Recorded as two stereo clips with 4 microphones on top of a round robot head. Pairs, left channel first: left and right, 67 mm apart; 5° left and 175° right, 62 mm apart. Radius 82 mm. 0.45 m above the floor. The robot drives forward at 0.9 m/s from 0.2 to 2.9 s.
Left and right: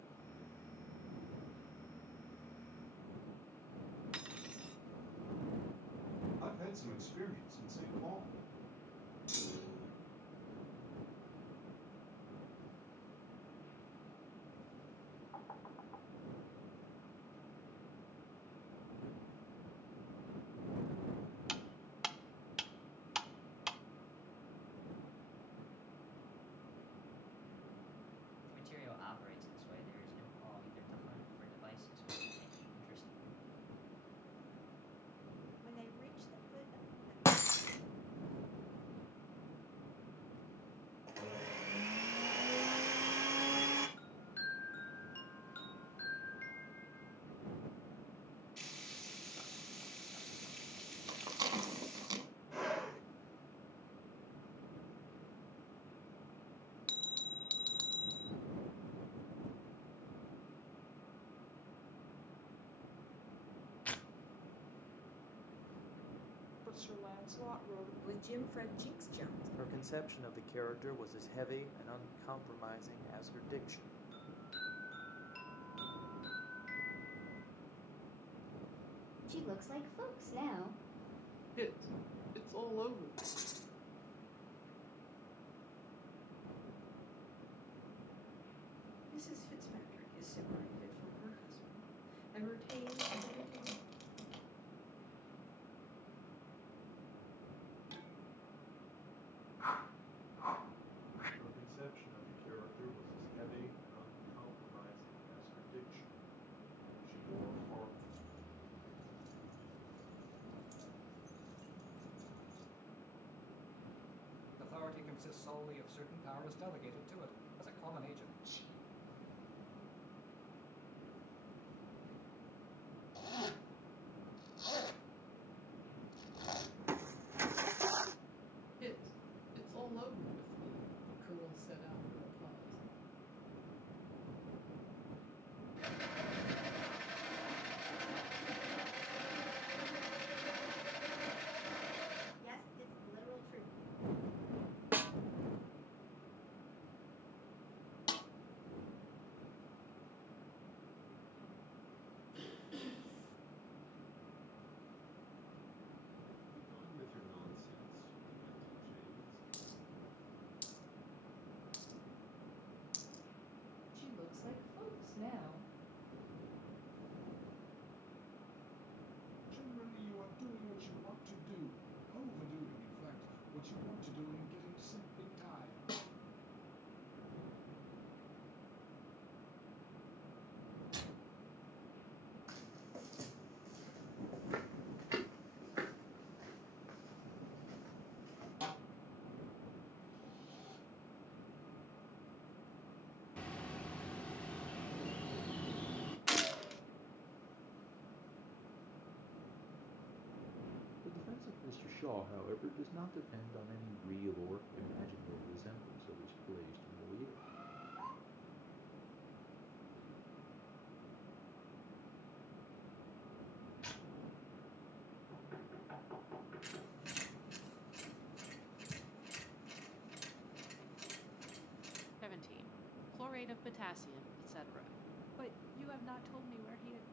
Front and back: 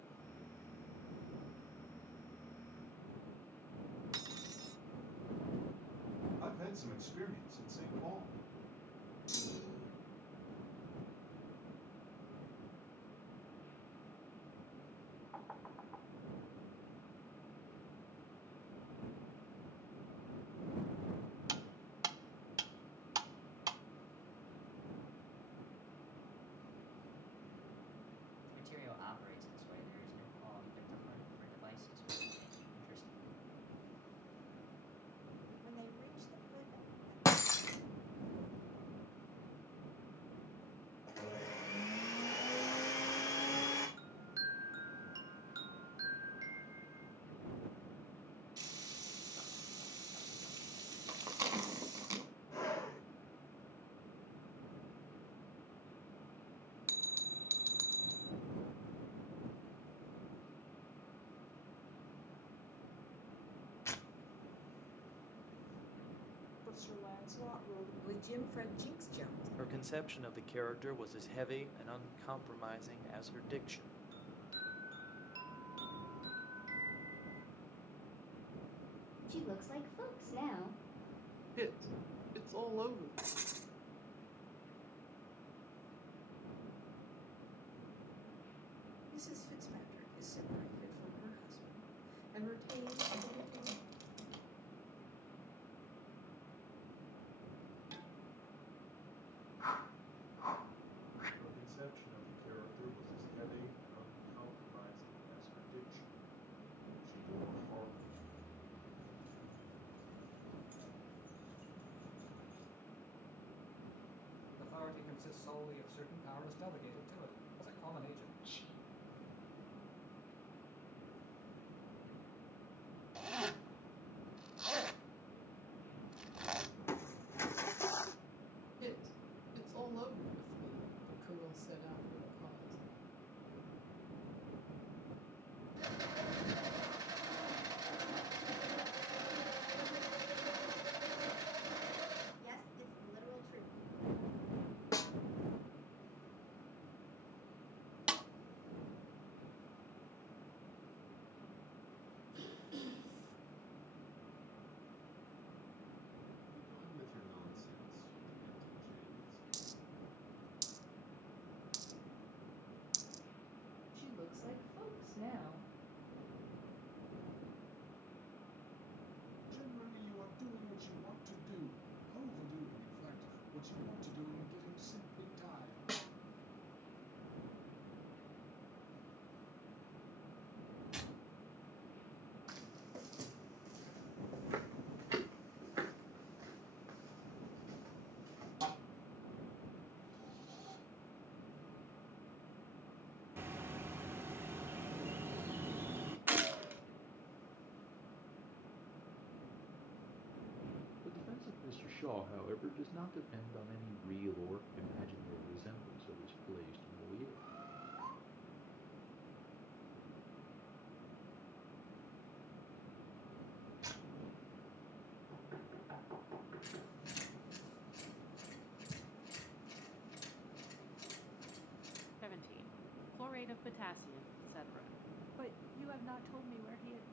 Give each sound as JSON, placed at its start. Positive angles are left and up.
{"t": 4.1, "sound": "cutlery clinking", "azimuth_deg": -165, "distance_m": 0.7}
{"t": 6.4, "sound": "a man speaking", "azimuth_deg": -145, "distance_m": 3.5}
{"t": 9.3, "sound": "a clunk", "azimuth_deg": 30, "distance_m": 3.5}
{"t": 15.3, "sound": "knocking", "azimuth_deg": 90, "distance_m": 1.5}
{"t": 21.5, "sound": "cutlery clinking", "azimuth_deg": -175, "distance_m": 0.7}
{"t": 28.4, "sound": "a man speaking", "azimuth_deg": -175, "distance_m": 3.0}
{"t": 32.1, "sound": "breaking glass", "azimuth_deg": -175, "distance_m": 1.7}
{"t": 35.6, "sound": "a woman speaking", "azimuth_deg": 180, "distance_m": 3.0}
{"t": 37.2, "sound": "breaking glass", "azimuth_deg": 40, "distance_m": 0.9}
{"t": 41.1, "sound": "a blender", "azimuth_deg": -45, "distance_m": 2.0}
{"t": 44.0, "sound": "a chime", "azimuth_deg": 155, "distance_m": 3.0}
{"t": 48.6, "sound": "frying", "azimuth_deg": 175, "distance_m": 6.5}
{"t": 51.1, "sound": "a rattle", "azimuth_deg": -130, "distance_m": 1.0}
{"t": 52.5, "sound": "a scream", "azimuth_deg": -5, "distance_m": 2.5}
{"t": 56.9, "sound": "a bell", "azimuth_deg": 155, "distance_m": 0.8}
{"t": 63.9, "sound": "tearing paper", "azimuth_deg": 25, "distance_m": 1.0}
{"t": 66.7, "sound": "a woman speaking", "azimuth_deg": -20, "distance_m": 2.0}
{"t": 68.0, "sound": "a woman speaking", "azimuth_deg": 40, "distance_m": 2.0}
{"t": 69.6, "sound": "a man speaking", "azimuth_deg": 90, "distance_m": 1.0}
{"t": 74.1, "sound": "a chime", "azimuth_deg": 180, "distance_m": 3.0}
{"t": 79.3, "sound": "a woman speaking", "azimuth_deg": -45, "distance_m": 2.0}
{"t": 81.6, "sound": "a woman speaking", "azimuth_deg": 140, "distance_m": 1.8}
{"t": 83.2, "sound": "writing", "azimuth_deg": 130, "distance_m": 1.6}
{"t": 89.1, "sound": "a woman speaking", "azimuth_deg": 170, "distance_m": 3.5}
{"t": 92.7, "sound": "a rattle", "azimuth_deg": 180, "distance_m": 2.0}
{"t": 97.9, "sound": "dishes clattering", "azimuth_deg": -140, "distance_m": 3.0}
{"t": 99.6, "sound": "a whoosh", "azimuth_deg": 35, "distance_m": 1.7}
{"t": 101.4, "sound": "a man speaking", "azimuth_deg": -160, "distance_m": 6.0}
{"t": 108.0, "sound": "keys jangling", "azimuth_deg": -115, "distance_m": 1.8}
{"t": 114.6, "sound": "a man speaking", "azimuth_deg": -15, "distance_m": 3.5}
{"t": 118.4, "sound": "whispering", "azimuth_deg": -65, "distance_m": 2.0}
{"t": 123.2, "sound": "a zipper", "azimuth_deg": 105, "distance_m": 1.4}
{"t": 126.8, "sound": "crushing", "azimuth_deg": -40, "distance_m": 0.6}
{"t": 128.8, "sound": "a woman speaking", "azimuth_deg": -160, "distance_m": 4.0}
{"t": 135.8, "sound": "a rattle", "azimuth_deg": -165, "distance_m": 6.5}
{"t": 142.4, "sound": "a woman speaking", "azimuth_deg": -155, "distance_m": 6.5}
{"t": 144.9, "sound": "a snare drum", "azimuth_deg": -30, "distance_m": 0.8}
{"t": 148.1, "sound": "a snare drum", "azimuth_deg": 110, "distance_m": 1.3}
{"t": 152.3, "sound": "throat clearing", "azimuth_deg": 175, "distance_m": 6.5}
{"t": 156.5, "sound": "a man speaking", "azimuth_deg": -150, "distance_m": 5.5}
{"t": 159.5, "sound": "a dropped coin", "azimuth_deg": 160, "distance_m": 0.7}
{"t": 163.9, "sound": "a woman speaking", "azimuth_deg": -140, "distance_m": 2.5}
{"t": 169.5, "sound": "a man speaking", "azimuth_deg": -170, "distance_m": 6.0}
{"t": 175.9, "sound": "a snare drum", "azimuth_deg": 90, "distance_m": 1.6}
{"t": 180.9, "sound": "tearing paper", "azimuth_deg": -95, "distance_m": 1.9}
{"t": 182.5, "sound": "footsteps", "azimuth_deg": -150, "distance_m": 1.4}
{"t": 188.6, "sound": "a thud", "azimuth_deg": -165, "distance_m": 5.0}
{"t": 193.4, "sound": "a bird", "azimuth_deg": 155, "distance_m": 1.5}
{"t": 196.3, "sound": "a gunshot", "azimuth_deg": 180, "distance_m": 1.4}
{"t": 201.1, "sound": "a man speaking", "azimuth_deg": -115, "distance_m": 1.0}
{"t": 207.4, "sound": "a bird", "azimuth_deg": -175, "distance_m": 4.0}
{"t": 213.8, "sound": "tearing paper", "azimuth_deg": 165, "distance_m": 2.5}
{"t": 215.3, "sound": "knocking", "azimuth_deg": -165, "distance_m": 5.0}
{"t": 216.6, "sound": "a squeak", "azimuth_deg": -10, "distance_m": 3.0}
{"t": 222.2, "sound": "a woman speaking", "azimuth_deg": 20, "distance_m": 0.9}
{"t": 225.4, "sound": "a woman speaking", "azimuth_deg": 175, "distance_m": 0.8}